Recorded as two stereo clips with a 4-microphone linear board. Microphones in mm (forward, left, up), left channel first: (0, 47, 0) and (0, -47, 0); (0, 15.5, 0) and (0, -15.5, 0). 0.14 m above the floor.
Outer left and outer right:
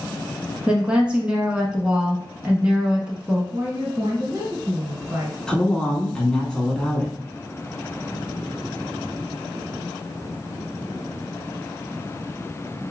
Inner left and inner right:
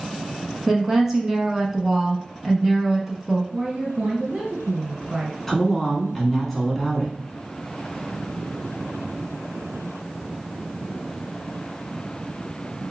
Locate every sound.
0.7 s a woman speaking: 10° right (ahead or behind), 1.1 m
3.5 s a woman speaking: 40° right (ahead or behind), 2 m
5.5 s a woman speaking: 10° left (ahead or behind), 1.2 m